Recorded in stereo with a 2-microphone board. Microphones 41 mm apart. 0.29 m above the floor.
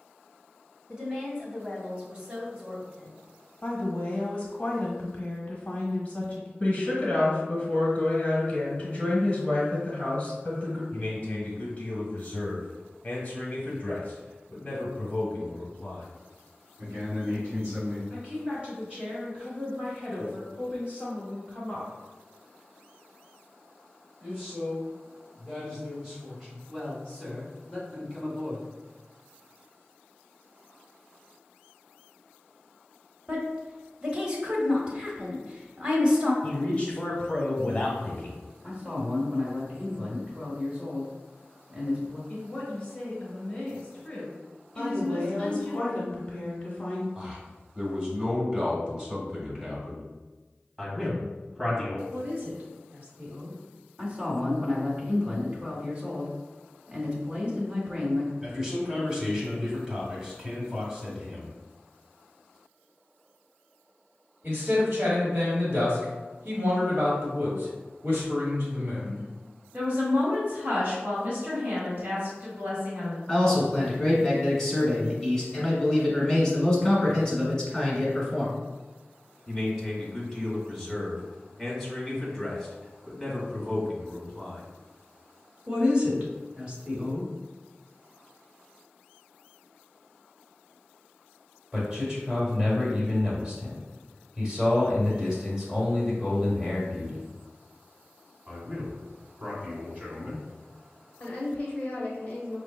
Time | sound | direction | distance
0.9 | a woman speaking | 20° right (ahead or behind) | 1.6 m
3.6 | a woman speaking | 30° left (ahead or behind) | 1.1 m
6.6 | a woman speaking | 25° left (ahead or behind) | 1.4 m
10.9 | a man speaking | 25° left (ahead or behind) | 1.2 m
16.8 | a man speaking | 30° right (ahead or behind) | 1.9 m
18.1 | a woman speaking | 30° right (ahead or behind) | 1.3 m
24.2 | a man speaking | 10° right (ahead or behind) | 1.5 m
26.7 | a man speaking | 25° right (ahead or behind) | 2.0 m
33.3 | a woman speaking | 30° right (ahead or behind) | 1.0 m
36.4 | a man speaking | 20° left (ahead or behind) | 1.2 m
38.6 | a man speaking | 20° right (ahead or behind) | 1.3 m
42.3 | a woman speaking | 20° left (ahead or behind) | 1.4 m
44.8 | a woman speaking | 20° left (ahead or behind) | 1.1 m
47.1 | a man speaking | 15° right (ahead or behind) | 1.6 m
50.8 | a man speaking | 5° right (ahead or behind) | 1.4 m
52.1 | a woman speaking | 50° right (ahead or behind) | 1.3 m
54.0 | a man speaking | 35° right (ahead or behind) | 1.4 m
58.4 | a man speaking | 20° right (ahead or behind) | 1.4 m
64.4 | a man speaking | 45° right (ahead or behind) | 1.3 m
69.7 | a woman speaking | 35° right (ahead or behind) | 1.2 m
73.3 | a man speaking | 10° left (ahead or behind) | 1.1 m
79.5 | a man speaking | 5° right (ahead or behind) | 1.6 m
85.7 | a woman speaking | 30° right (ahead or behind) | 1.1 m
91.7 | a man speaking | 20° right (ahead or behind) | 1.4 m
98.5 | a man speaking | 35° right (ahead or behind) | 1.8 m
101.2 | a woman speaking | 20° left (ahead or behind) | 1.0 m